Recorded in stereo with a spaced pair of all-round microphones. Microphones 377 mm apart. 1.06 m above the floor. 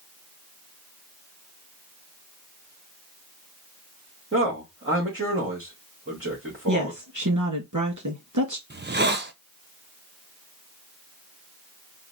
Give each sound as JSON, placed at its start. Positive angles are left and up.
{"t": 4.3, "sound": "a man speaking", "side_deg": -35, "distance_m": 2.0}
{"t": 6.7, "sound": "a woman speaking", "side_deg": -55, "distance_m": 2.0}
{"t": 8.7, "sound": "a hiss", "side_deg": -30, "distance_m": 0.7}